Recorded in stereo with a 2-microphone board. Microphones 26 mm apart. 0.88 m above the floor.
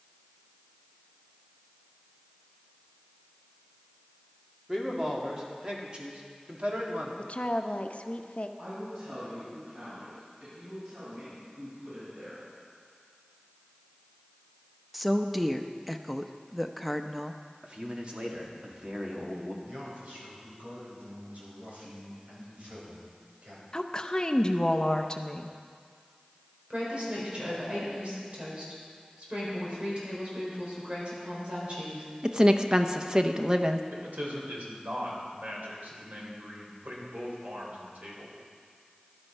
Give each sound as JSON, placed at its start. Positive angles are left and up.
{"t": 4.7, "sound": "a man speaking", "side_deg": -10, "distance_m": 2.0}
{"t": 7.2, "sound": "a woman speaking", "side_deg": 50, "distance_m": 0.7}
{"t": 8.6, "sound": "a woman speaking", "side_deg": -75, "distance_m": 6.0}
{"t": 14.9, "sound": "a woman speaking", "side_deg": -5, "distance_m": 0.6}
{"t": 17.6, "sound": "a man speaking", "side_deg": -35, "distance_m": 2.0}
{"t": 19.7, "sound": "a man speaking", "side_deg": -45, "distance_m": 4.5}
{"t": 23.7, "sound": "a woman speaking", "side_deg": 30, "distance_m": 0.6}
{"t": 26.7, "sound": "a woman speaking", "side_deg": -40, "distance_m": 4.0}
{"t": 32.2, "sound": "a woman speaking", "side_deg": -25, "distance_m": 0.7}
{"t": 33.9, "sound": "a man speaking", "side_deg": -85, "distance_m": 3.0}